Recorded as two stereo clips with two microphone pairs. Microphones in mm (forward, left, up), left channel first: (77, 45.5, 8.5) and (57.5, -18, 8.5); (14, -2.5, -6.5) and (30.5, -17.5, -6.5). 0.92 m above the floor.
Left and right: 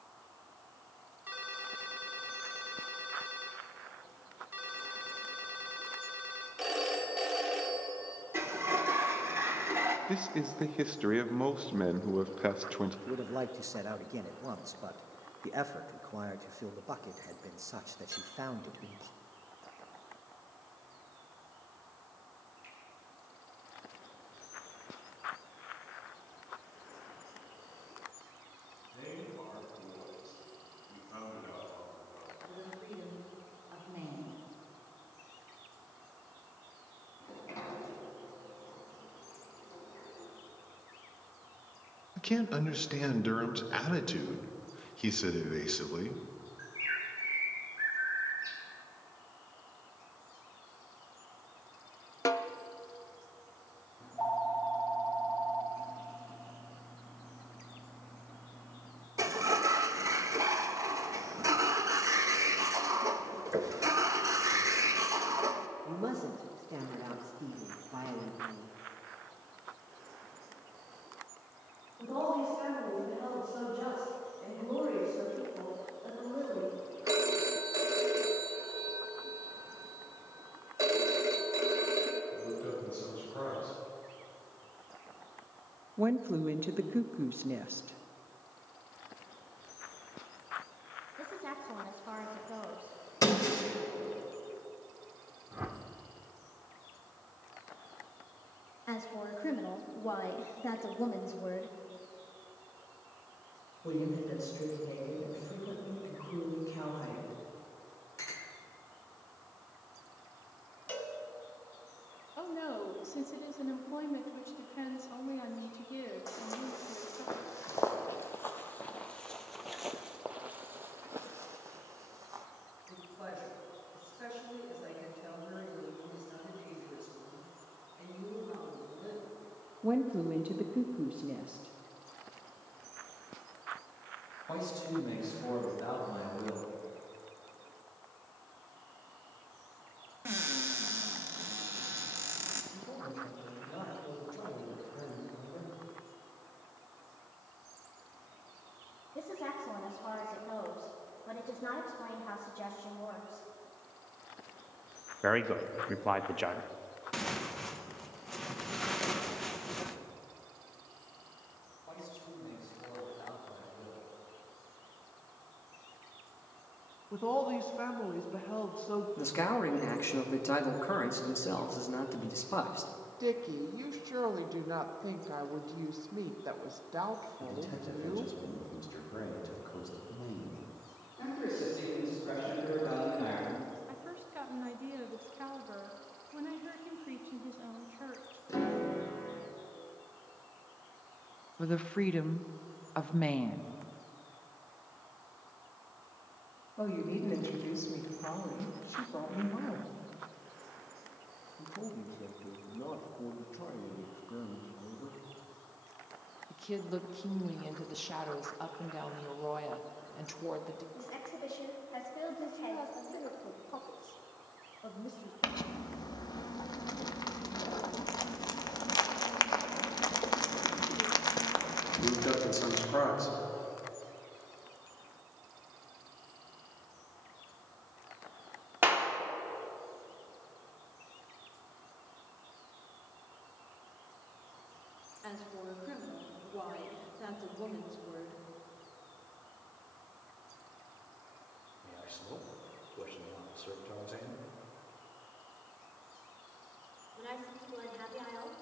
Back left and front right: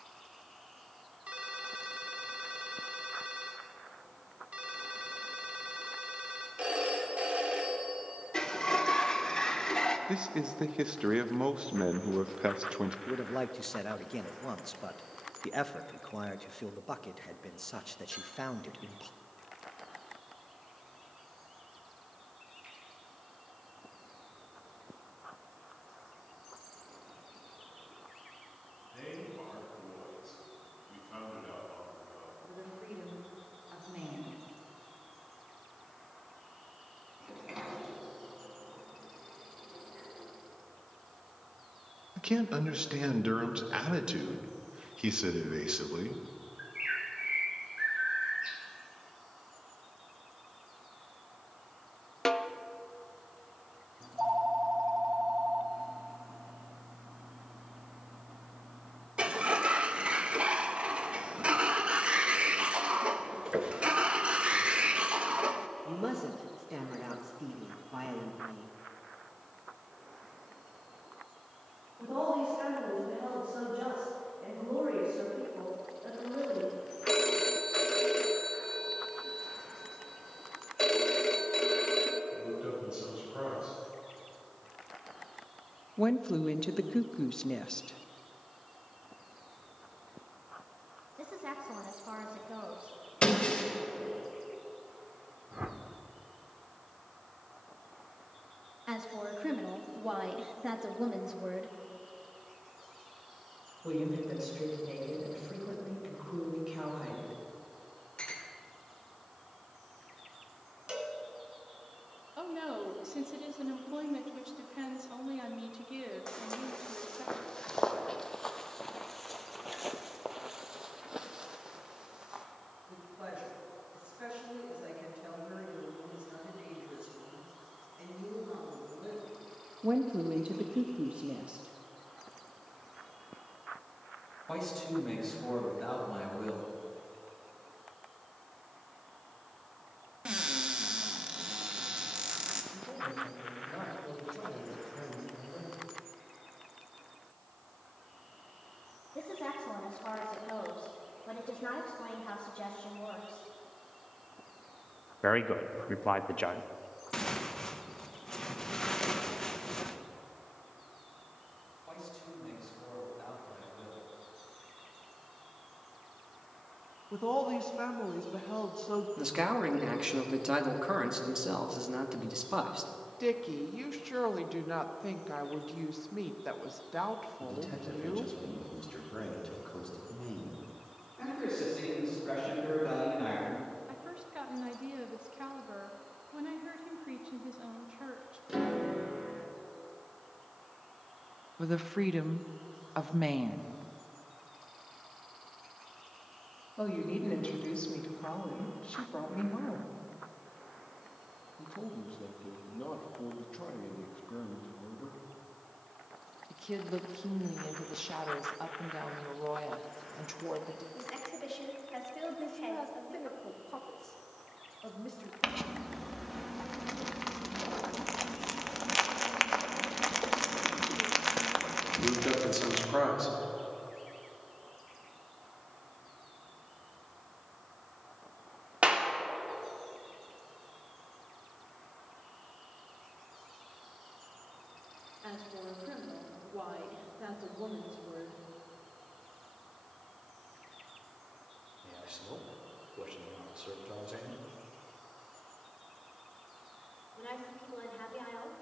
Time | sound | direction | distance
1.3 | a ringtone | 40° right | 1.6 m
6.6 | a phone ringing | 20° right | 1.9 m
8.3 | a sliding door | 160° right | 1.0 m
10.1 | a man speaking | 30° right | 0.6 m
13.1 | a man speaking | 135° right | 0.5 m
18.1 | a clink | 30° right | 1.5 m
22.6 | a finger snap | 45° right | 5 m
28.8 | a man speaking | 55° left | 5.5 m
32.5 | a woman speaking | 50° right | 2.5 m
37.2 | a sliding door | 30° left | 3 m
42.2 | a man speaking | 5° right | 0.9 m
46.6 | a bird | 65° right | 2.5 m
52.2 | a snare drum | 75° left | 0.6 m
54.0 | a phone ringing | 5° left | 0.9 m
59.2 | a sliding door | 60° right | 0.5 m
65.8 | a man speaking | 80° right | 1.1 m
72.0 | a woman speaking | 20° right | 6 m
77.1 | a phone ringing | 145° right | 0.9 m
82.3 | a man speaking | 5° left | 4.5 m
86.0 | a woman speaking | 155° right | 0.5 m
91.2 | a woman speaking | 40° right | 1.1 m
93.2 | breaking glass | 105° left | 3.5 m
95.5 | a whoosh | 40° right | 0.9 m
98.9 | a woman speaking | 25° left | 1.4 m
103.8 | a woman speaking | 30° left | 4 m
108.2 | a clink | 110° left | 1.9 m
110.9 | a cowbell | 5° left | 1.7 m
112.4 | a woman speaking | 25° left | 1.6 m
116.3 | footsteps | 95° left | 2.0 m
122.9 | a woman speaking | 35° right | 6.5 m
129.8 | a woman speaking | 35° right | 0.8 m
134.5 | a man speaking | 55° left | 5 m
140.2 | a cupboard door | 55° right | 1.1 m
142.7 | a man speaking | 60° left | 4 m
149.2 | a woman speaking | 120° left | 1.8 m
155.2 | a man speaking | 165° left | 0.6 m
157.1 | tearing paper | 145° left | 0.8 m
161.9 | a man speaking | 70° left | 5.5 m
167.1 | a woman speaking | 125° left | 0.9 m
169.2 | a man speaking | 20° left | 1.3 m
173.2 | a woman speaking | 115° right | 0.8 m
177.4 | a man speaking | 90° left | 2.5 m
181.2 | a man speaking | 80° left | 4.5 m
183.9 | a woman speaking | 50° right | 0.9 m
188.5 | a piano | 30° left | 2.5 m
191.6 | a woman speaking | 25° left | 0.5 m
196.8 | a woman speaking | 115° left | 1.8 m
201.6 | a man speaking | 115° left | 1.5 m
206.5 | a woman speaking | 15° right | 0.9 m
210.9 | a woman speaking | 50° left | 2.5 m
212.3 | a woman speaking | 70° left | 1.5 m
215.4 | crumpling | 55° left | 0.7 m
221.9 | a man speaking | 40° left | 2 m
228.8 | a clap | 45° right | 2.0 m
235.2 | a woman speaking | 10° right | 2 m
241.8 | a man speaking | 5° left | 2.5 m
247.2 | a woman speaking | 170° left | 2.5 m